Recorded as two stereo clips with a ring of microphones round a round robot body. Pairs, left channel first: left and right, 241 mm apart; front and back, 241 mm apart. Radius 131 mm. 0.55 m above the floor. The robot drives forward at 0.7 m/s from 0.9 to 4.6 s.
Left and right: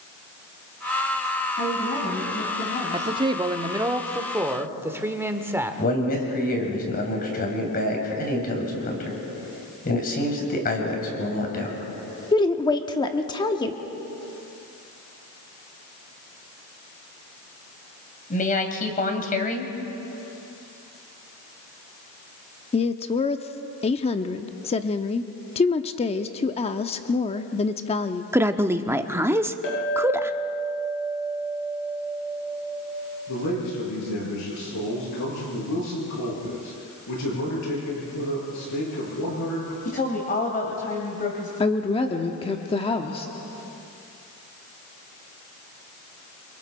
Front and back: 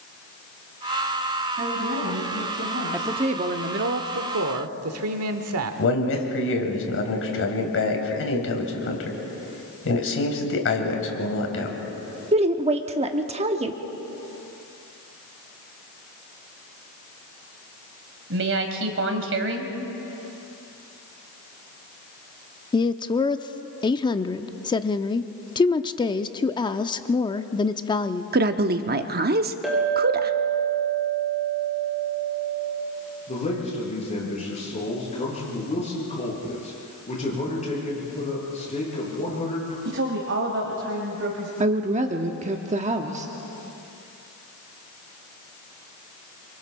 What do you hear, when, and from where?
1.6 s a woman speaking: 135° left, 4 m; by 3.1 s 145° left, 5 m
2.9 s a man speaking: 115° right, 0.8 m; by 5.8 s 170° right, 1.5 m
5.8 s a man speaking: 30° left, 3.5 m
12.3 s a woman speaking: 145° left, 1.0 m
18.3 s a woman speaking: 145° left, 2.5 m
22.7 s a woman speaking: 55° left, 0.7 m
28.3 s a woman speaking: 165° right, 0.8 m
29.6 s a clink: 90° left, 8 m
33.3 s a man speaking: 60° left, 9 m
39.9 s a woman speaking: 145° left, 2.5 m
41.6 s a woman speaking: 140° left, 1.0 m